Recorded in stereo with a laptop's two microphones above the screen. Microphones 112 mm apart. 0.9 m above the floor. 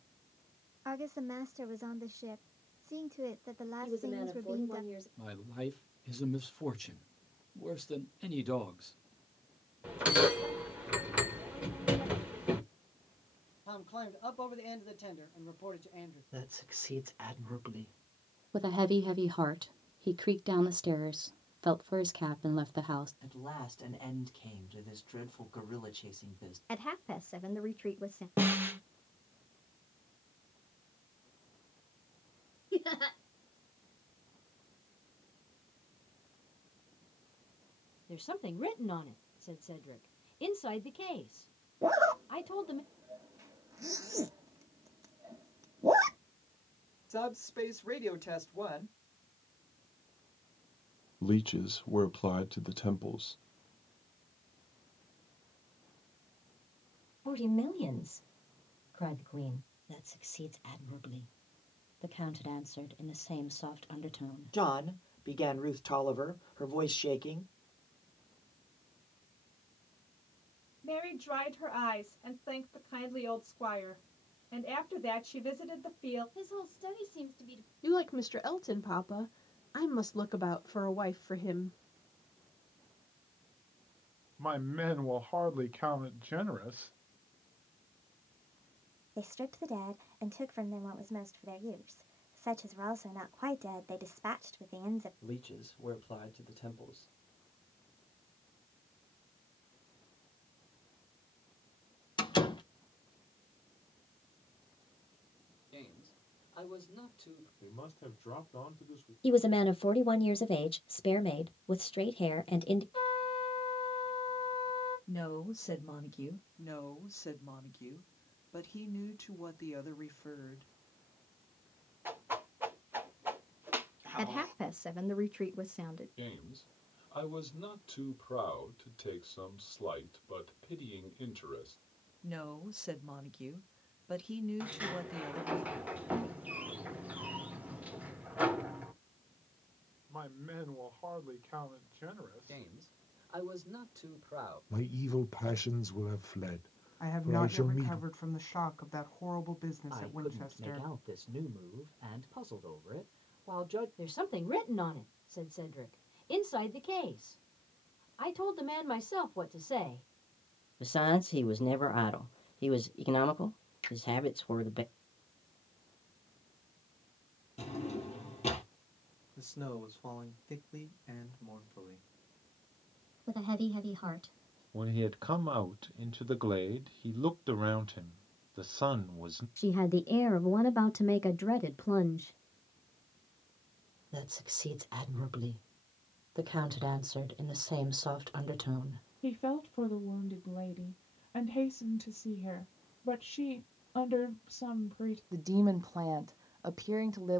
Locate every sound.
0.8 s a woman speaking: 30° right (ahead or behind), 0.7 m
3.8 s a woman speaking: 5° right (ahead or behind), 1.2 m
5.2 s a man speaking: 5° left (ahead or behind), 0.9 m
9.8 s a bell: 10° right (ahead or behind), 1.4 m
13.7 s a man speaking: 70° left (ahead or behind), 1.1 m
16.3 s a woman speaking: 15° right (ahead or behind), 1.1 m
18.5 s a woman speaking: 45° right (ahead or behind), 0.7 m
23.2 s a man speaking: 45° left (ahead or behind), 1.7 m
26.7 s a woman speaking: 15° left (ahead or behind), 0.6 m
28.4 s a snare drum: 20° right (ahead or behind), 0.7 m
32.7 s laughter: 45° left (ahead or behind), 0.6 m
38.1 s a woman speaking: 60° left (ahead or behind), 0.6 m
41.8 s a zipper: 30° right (ahead or behind), 0.8 m
47.1 s a woman speaking: 25° left (ahead or behind), 1.7 m
51.2 s a man speaking: 55° left (ahead or behind), 0.6 m
57.2 s a woman speaking: 65° left (ahead or behind), 1.4 m
59.9 s a woman speaking: 75° left (ahead or behind), 0.8 m
64.5 s a man speaking: 40° left (ahead or behind), 1.3 m
70.8 s a woman speaking: 40° left (ahead or behind), 1.5 m
76.3 s a woman speaking: 50° left (ahead or behind), 1.4 m
77.8 s a woman speaking: 35° left (ahead or behind), 0.7 m
84.4 s a man speaking: 15° right (ahead or behind), 0.6 m
89.2 s a woman speaking: 25° right (ahead or behind), 1.0 m
95.2 s a man speaking: 60° left (ahead or behind), 1.6 m
102.2 s a door slam: 45° left (ahead or behind), 0.6 m
105.7 s a man speaking: 55° left (ahead or behind), 1.6 m
107.6 s a man speaking: 65° left (ahead or behind), 1.1 m
109.2 s a woman speaking: 60° left (ahead or behind), 0.6 m
112.9 s a trumpet: 50° left (ahead or behind), 1.8 m
115.1 s a woman speaking: 30° left (ahead or behind), 0.8 m
116.6 s a woman speaking: 25° left (ahead or behind), 1.3 m
122.0 s a whoosh: 20° right (ahead or behind), 0.6 m
124.2 s a woman speaking: 10° right (ahead or behind), 0.6 m
126.2 s a man speaking: 55° left (ahead or behind), 1.6 m
132.2 s a woman speaking: 5° right (ahead or behind), 0.8 m
134.6 s a sliding door: 15° right (ahead or behind), 0.6 m
140.1 s a man speaking: 20° right (ahead or behind), 1.3 m
142.5 s a man speaking: 30° right (ahead or behind), 1.3 m
144.7 s a man speaking: 30° left (ahead or behind), 0.7 m
147.0 s a woman speaking: 35° left (ahead or behind), 1.9 m
149.9 s a man speaking: 55° right (ahead or behind), 0.7 m
154.0 s a woman speaking: 45° left (ahead or behind), 1.5 m
160.8 s a man speaking: 55° left (ahead or behind), 0.7 m
163.8 s a finger snap: 55° left (ahead or behind), 1.4 m
167.6 s a drawer: 80° left, 1.2 m
169.4 s a man speaking: 25° left (ahead or behind), 1.2 m
173.3 s a woman speaking: 45° right (ahead or behind), 1.5 m
174.7 s a man speaking: 45° right (ahead or behind), 0.5 m
179.6 s a woman speaking: 25° left (ahead or behind), 0.8 m
184.1 s a woman speaking: 40° right (ahead or behind), 0.8 m
189.2 s a woman speaking: 70° left (ahead or behind), 1.0 m
195.3 s a woman speaking: 30° right (ahead or behind), 0.5 m